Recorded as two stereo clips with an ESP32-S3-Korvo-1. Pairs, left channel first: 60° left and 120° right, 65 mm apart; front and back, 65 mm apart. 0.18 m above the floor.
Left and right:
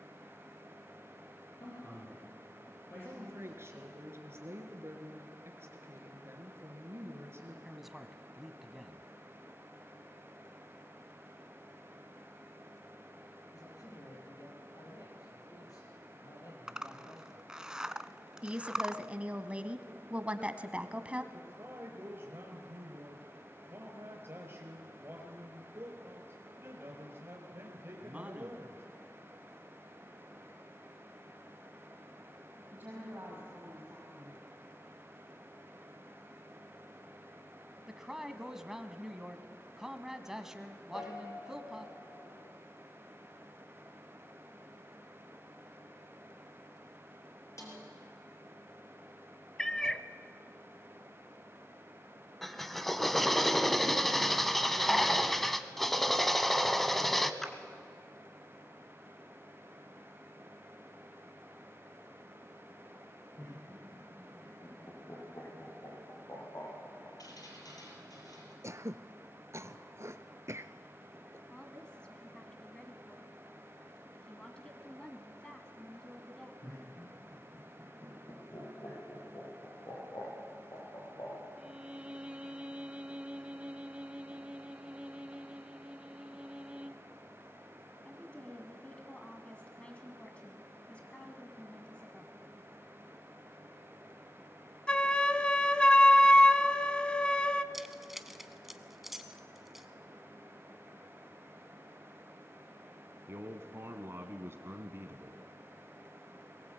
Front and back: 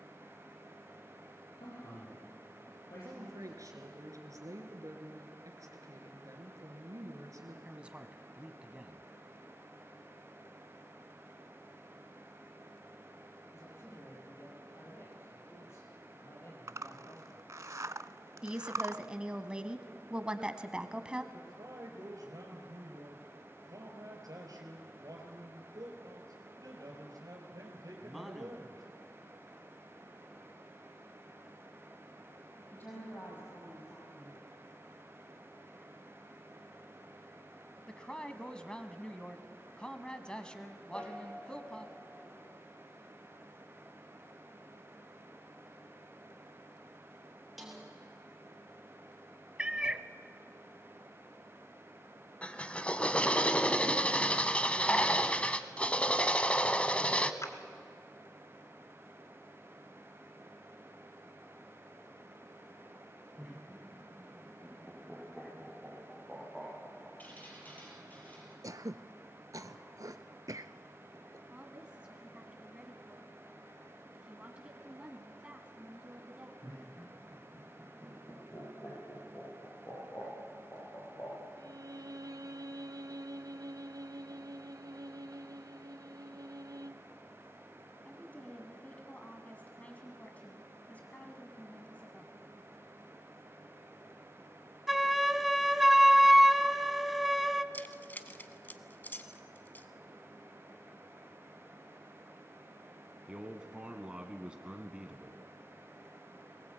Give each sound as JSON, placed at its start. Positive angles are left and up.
{"t": 1.6, "sound": "a man speaking", "azimuth_deg": 15, "distance_m": 6.0}
{"t": 3.0, "sound": "a woman speaking", "azimuth_deg": -160, "distance_m": 3.0}
{"t": 7.7, "sound": "a man speaking", "azimuth_deg": 160, "distance_m": 1.2}
{"t": 13.5, "sound": "a man speaking", "azimuth_deg": 45, "distance_m": 6.0}
{"t": 16.7, "sound": "a zipper", "azimuth_deg": 165, "distance_m": 0.5}
{"t": 18.4, "sound": "a woman speaking", "azimuth_deg": -135, "distance_m": 1.0}
{"t": 21.3, "sound": "a man speaking", "azimuth_deg": -170, "distance_m": 3.5}
{"t": 28.0, "sound": "a man speaking", "azimuth_deg": -95, "distance_m": 1.2}
{"t": 32.7, "sound": "a woman speaking", "azimuth_deg": -60, "distance_m": 5.5}
{"t": 37.9, "sound": "a man speaking", "azimuth_deg": -50, "distance_m": 1.2}
{"t": 40.9, "sound": "a piano", "azimuth_deg": 70, "distance_m": 3.0}
{"t": 47.6, "sound": "a snare drum", "azimuth_deg": 90, "distance_m": 5.0}
{"t": 49.6, "sound": "a cat meowing", "azimuth_deg": 125, "distance_m": 0.6}
{"t": 52.4, "sound": "a drill", "azimuth_deg": -20, "distance_m": 0.8}
{"t": 57.4, "sound": "a clap", "azimuth_deg": -25, "distance_m": 1.6}
{"t": 63.4, "sound": "laughter", "azimuth_deg": 80, "distance_m": 6.5}
{"t": 67.2, "sound": "dripping", "azimuth_deg": 60, "distance_m": 5.0}
{"t": 68.6, "sound": "throat clearing", "azimuth_deg": -160, "distance_m": 0.7}
{"t": 71.5, "sound": "a woman speaking", "azimuth_deg": 120, "distance_m": 1.3}
{"t": 76.6, "sound": "laughter", "azimuth_deg": 45, "distance_m": 7.0}
{"t": 81.6, "sound": "a violin", "azimuth_deg": 165, "distance_m": 1.1}
{"t": 88.0, "sound": "a woman speaking", "azimuth_deg": 20, "distance_m": 1.6}
{"t": 94.9, "sound": "a flute", "azimuth_deg": 95, "distance_m": 0.8}
{"t": 97.7, "sound": "keys jangling", "azimuth_deg": -35, "distance_m": 0.8}
{"t": 103.3, "sound": "a man speaking", "azimuth_deg": -115, "distance_m": 1.2}